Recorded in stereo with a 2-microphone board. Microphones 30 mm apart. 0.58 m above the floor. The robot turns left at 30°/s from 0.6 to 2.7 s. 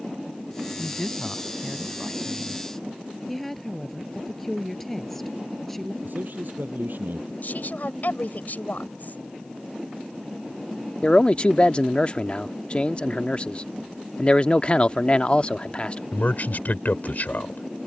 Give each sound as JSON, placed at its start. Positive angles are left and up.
{"t": 0.8, "sound": "a man speaking", "azimuth_deg": 25}
{"t": 3.3, "sound": "a woman speaking", "side_deg": 10}
{"t": 6.0, "sound": "a man speaking", "side_deg": -65}
{"t": 7.4, "sound": "a woman speaking", "side_deg": 60}
{"t": 11.0, "sound": "a man speaking", "side_deg": 30}
{"t": 16.1, "sound": "a man speaking", "side_deg": 60}